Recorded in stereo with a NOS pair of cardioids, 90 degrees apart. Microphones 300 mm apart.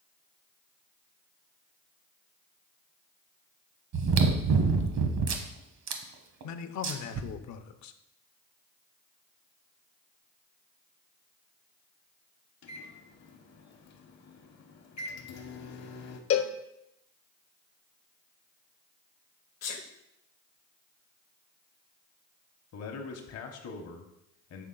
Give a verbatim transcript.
Many other natural products. The letter was passed over, and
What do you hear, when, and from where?
3.9 s chewing: 60° right, 1.0 m
6.4 s a man speaking: 70° left, 0.7 m
12.6 s a microwave: 60° left, 0.9 m
16.3 s a cowbell: 55° left, 0.6 m
19.6 s a sneeze: 60° left, 0.7 m
22.7 s a man speaking: 60° left, 0.9 m